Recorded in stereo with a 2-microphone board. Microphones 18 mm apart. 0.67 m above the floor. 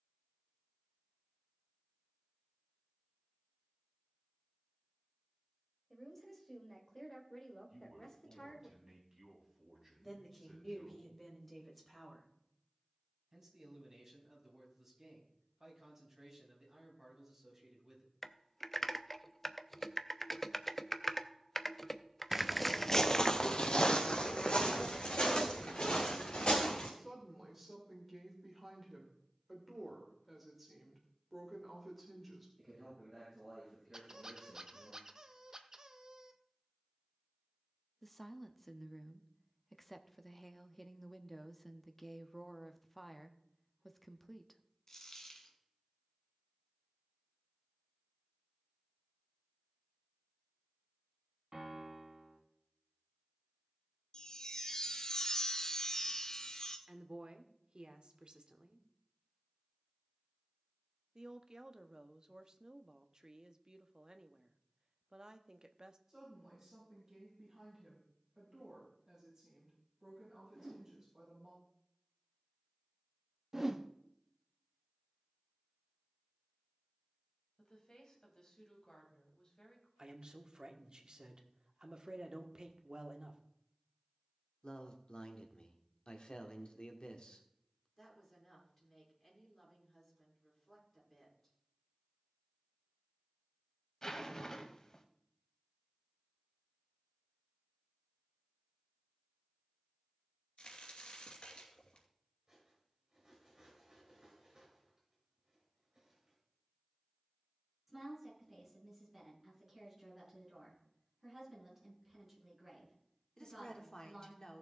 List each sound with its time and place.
5.9 s a woman speaking: centre (ahead or behind), 3 m; by 8.7 s 40° left (ahead or behind), 2 m
7.7 s a man speaking: 25° right (ahead or behind), 5.5 m
10.0 s a woman speaking: centre (ahead or behind), 3.5 m
13.3 s a man speaking: 20° right (ahead or behind), 5 m
18.2 s typing on a keyboard: 15° left (ahead or behind), 0.5 m
22.3 s footsteps: 15° right (ahead or behind), 0.8 m; by 26.9 s 80° left, 4.5 m
27.0 s a woman speaking: 5° right (ahead or behind), 2.5 m
32.6 s a man speaking: 20° right (ahead or behind), 6.5 m
33.9 s a squeak: 35° right (ahead or behind), 0.9 m
38.0 s a woman speaking: 5° left (ahead or behind), 0.9 m
44.9 s a dropped coin: 25° left (ahead or behind), 1.7 m
51.5 s a piano: 35° right (ahead or behind), 4.5 m
54.1 s a chime: 35° left (ahead or behind), 0.9 m
56.9 s a woman speaking: 70° right (ahead or behind), 1.4 m
61.1 s a woman speaking: 40° right (ahead or behind), 0.8 m
66.1 s a woman speaking: 20° right (ahead or behind), 5.5 m
70.5 s a whoosh: 5° right (ahead or behind), 7.5 m
73.5 s a whoosh: 20° right (ahead or behind), 0.7 m
77.6 s a woman speaking: 40° left (ahead or behind), 3 m
80.0 s a man speaking: 45° right (ahead or behind), 1.6 m
84.6 s a man speaking: 65° left (ahead or behind), 1.7 m
88.0 s a woman speaking: 10° left (ahead or behind), 7.5 m
94.0 s a zipper: 35° left (ahead or behind), 1.2 m
100.6 s a crack: 75° left (ahead or behind), 2.5 m
102.5 s cutlery clinking: 35° right (ahead or behind), 6 m
107.9 s a woman speaking: 15° right (ahead or behind), 7 m
113.4 s a woman speaking: 50° left (ahead or behind), 2 m